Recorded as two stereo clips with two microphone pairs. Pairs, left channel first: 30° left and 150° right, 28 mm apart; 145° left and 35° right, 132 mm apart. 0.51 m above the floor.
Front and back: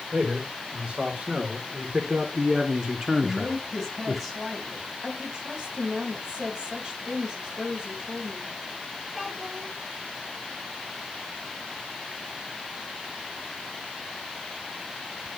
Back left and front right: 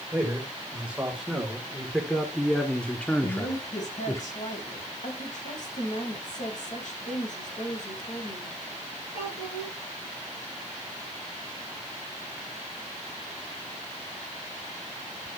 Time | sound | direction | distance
0.1 | a man speaking | 115° right | 2.5 m
3.2 | a woman speaking | 130° left | 3.5 m
5.0 | a woman speaking | 155° left | 3 m
9.1 | a child speaking | 130° left | 6.5 m